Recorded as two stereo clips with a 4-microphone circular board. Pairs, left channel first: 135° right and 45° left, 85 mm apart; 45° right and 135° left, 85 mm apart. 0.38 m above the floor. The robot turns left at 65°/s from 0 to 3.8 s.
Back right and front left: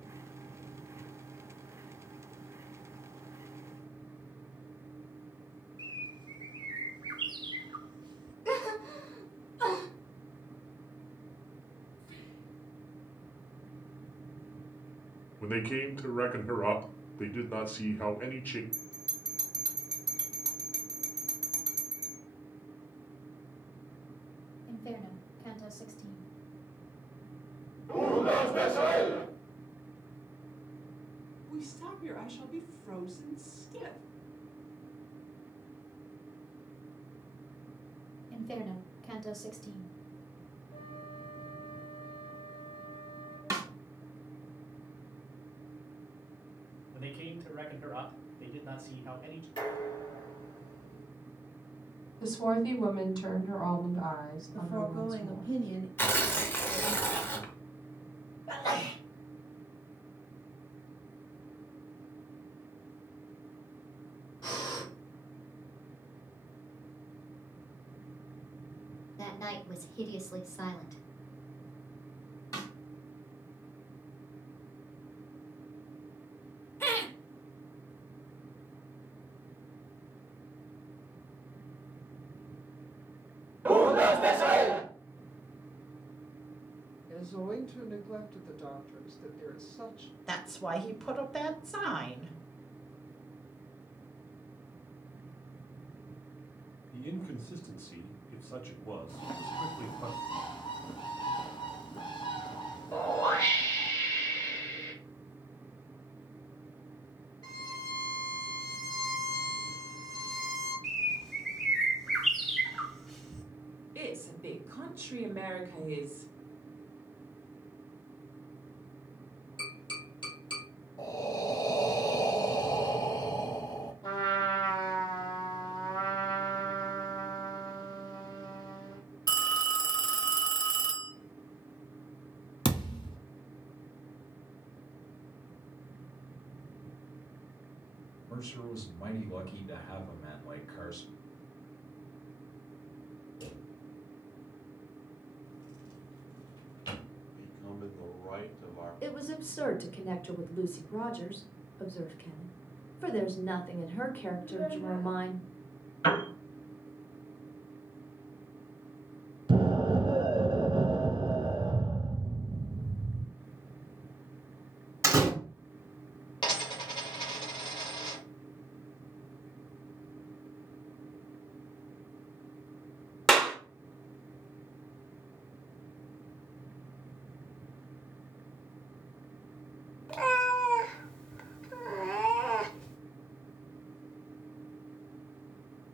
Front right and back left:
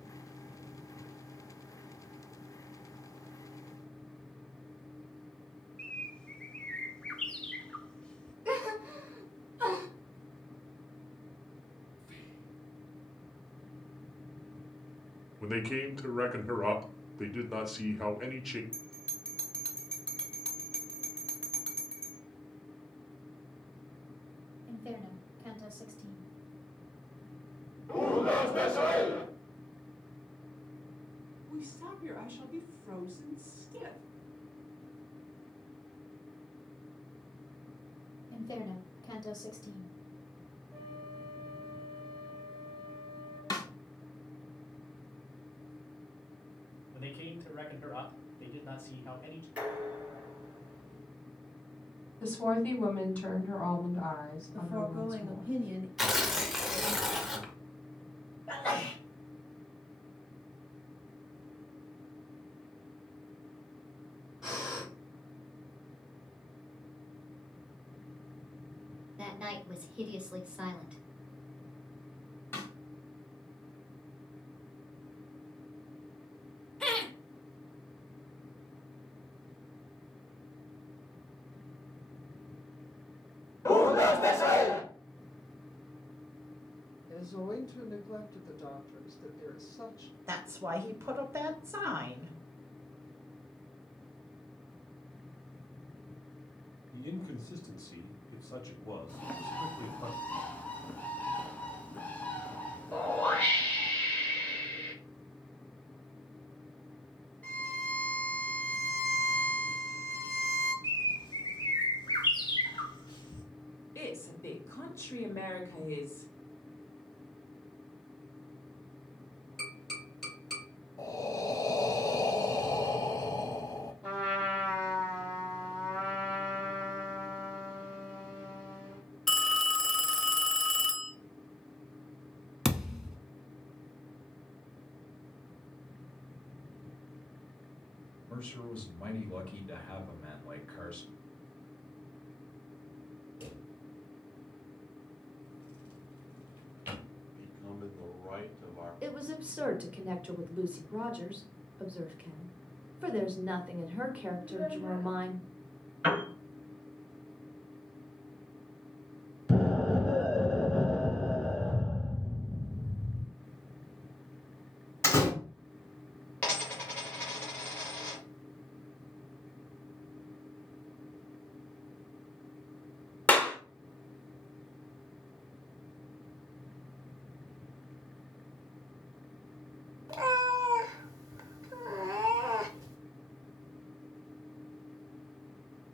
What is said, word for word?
When they came to reckon her up, they did not see how any change. Inferno, Canto sixteen. We stop here, I shall be frozen stiff. Inferno, Canto sixteen. When they came to reckon her up, they did not see how any... The swarthy woman turned her almond eyes on the foregoing opinion. That night was hideously silent. It is owing to neglect of the doctors that there is such... That's why he put up that sign. The inconsistency, if such it was, was quickly put. It's a big country, America is. Mercer was mighty lucky to have a man like Carson. Becoming the right of our... It was absurd to connect her with Lucy Rogers, observed Ken, for there's nothing in her character to remind...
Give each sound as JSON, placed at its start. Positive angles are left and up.
{"t": 5.8, "sound": "a bird", "azimuth_deg": 35, "distance_m": 0.5}
{"t": 8.4, "sound": "a gasp", "azimuth_deg": -165, "distance_m": 1.4}
{"t": 12.0, "sound": "whispering", "azimuth_deg": -130, "distance_m": 3.0}
{"t": 15.4, "sound": "a man speaking", "azimuth_deg": -140, "distance_m": 0.9}
{"t": 18.7, "sound": "a bell", "azimuth_deg": 30, "distance_m": 1.0}
{"t": 24.7, "sound": "a woman speaking", "azimuth_deg": -165, "distance_m": 1.8}
{"t": 27.9, "sound": "a shout", "azimuth_deg": -95, "distance_m": 1.0}
{"t": 31.5, "sound": "a woman speaking", "azimuth_deg": 130, "distance_m": 1.4}
{"t": 38.3, "sound": "a woman speaking", "azimuth_deg": -45, "distance_m": 1.4}
{"t": 40.7, "sound": "a flute", "azimuth_deg": -125, "distance_m": 3.0}
{"t": 43.5, "sound": "a snare drum", "azimuth_deg": -5, "distance_m": 1.3}
{"t": 46.9, "sound": "a man speaking", "azimuth_deg": 0, "distance_m": 1.7}
{"t": 49.6, "sound": "dishes clattering", "azimuth_deg": -150, "distance_m": 3.0}
{"t": 52.2, "sound": "a woman speaking", "azimuth_deg": -115, "distance_m": 2.5}
{"t": 54.5, "sound": "a woman speaking", "azimuth_deg": -160, "distance_m": 1.7}
{"t": 56.0, "sound": "tearing paper", "azimuth_deg": -140, "distance_m": 0.7}
{"t": 58.5, "sound": "a sneeze", "azimuth_deg": -125, "distance_m": 2.5}
{"t": 64.4, "sound": "breathing", "azimuth_deg": -140, "distance_m": 2.5}
{"t": 69.2, "sound": "a woman speaking", "azimuth_deg": -155, "distance_m": 1.3}
{"t": 72.5, "sound": "a snare drum", "azimuth_deg": -100, "distance_m": 1.9}
{"t": 76.8, "sound": "laughter", "azimuth_deg": -120, "distance_m": 1.0}
{"t": 83.7, "sound": "a shout", "azimuth_deg": -15, "distance_m": 1.0}
{"t": 87.1, "sound": "a woman speaking", "azimuth_deg": -55, "distance_m": 1.4}
{"t": 90.3, "sound": "a woman speaking", "azimuth_deg": 145, "distance_m": 0.9}
{"t": 96.9, "sound": "a man speaking", "azimuth_deg": -80, "distance_m": 1.6}
{"t": 99.1, "sound": "a bird", "azimuth_deg": -115, "distance_m": 0.9}
{"t": 102.9, "sound": "a whoosh", "azimuth_deg": -105, "distance_m": 1.5}
{"t": 107.4, "sound": "a violin", "azimuth_deg": -115, "distance_m": 1.2}
{"t": 110.8, "sound": "a bird", "azimuth_deg": -45, "distance_m": 1.1}
{"t": 114.0, "sound": "a woman speaking", "azimuth_deg": -5, "distance_m": 1.4}
{"t": 119.6, "sound": "tapping", "azimuth_deg": -135, "distance_m": 3.5}
{"t": 121.0, "sound": "breathing", "azimuth_deg": -90, "distance_m": 0.5}
{"t": 124.0, "sound": "a trumpet", "azimuth_deg": -145, "distance_m": 3.5}
{"t": 129.3, "sound": "a phone ringing", "azimuth_deg": -130, "distance_m": 0.8}
{"t": 132.7, "sound": "a thud", "azimuth_deg": -140, "distance_m": 0.8}
{"t": 138.3, "sound": "a man speaking", "azimuth_deg": -115, "distance_m": 1.6}
{"t": 143.4, "sound": "a drawer", "azimuth_deg": -160, "distance_m": 2.0}
{"t": 147.3, "sound": "a man speaking", "azimuth_deg": -120, "distance_m": 2.0}
{"t": 149.0, "sound": "a woman speaking", "azimuth_deg": -170, "distance_m": 0.9}
{"t": 154.4, "sound": "a child speaking", "azimuth_deg": -160, "distance_m": 1.2}
{"t": 156.0, "sound": "a piano", "azimuth_deg": -155, "distance_m": 2.5}
{"t": 159.5, "sound": "an explosion", "azimuth_deg": 40, "distance_m": 1.2}
{"t": 165.0, "sound": "a door slam", "azimuth_deg": 0, "distance_m": 1.5}
{"t": 166.4, "sound": "a dropped coin", "azimuth_deg": -120, "distance_m": 2.5}
{"t": 173.3, "sound": "a clap", "azimuth_deg": -60, "distance_m": 0.9}
{"t": 180.1, "sound": "a cat meowing", "azimuth_deg": 155, "distance_m": 0.7}